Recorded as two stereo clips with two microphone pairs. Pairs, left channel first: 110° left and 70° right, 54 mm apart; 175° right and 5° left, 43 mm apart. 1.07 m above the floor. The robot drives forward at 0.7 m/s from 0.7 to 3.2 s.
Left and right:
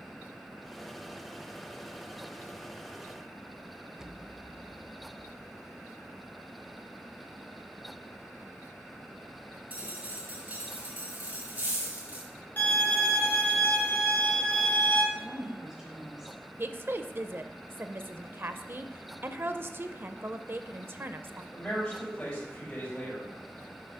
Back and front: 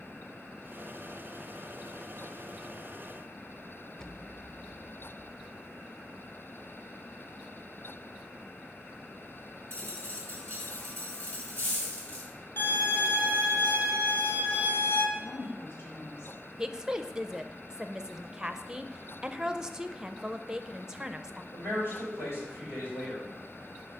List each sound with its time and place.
4.0 s an explosion: 120° right, 0.6 m
9.7 s a dropped coin: 120° right, 4.5 m
12.6 s a violin: 165° left, 2.5 m
15.1 s a woman speaking: 150° right, 3.5 m
16.6 s a woman speaking: 60° right, 0.6 m
21.5 s a man speaking: straight behind, 4.5 m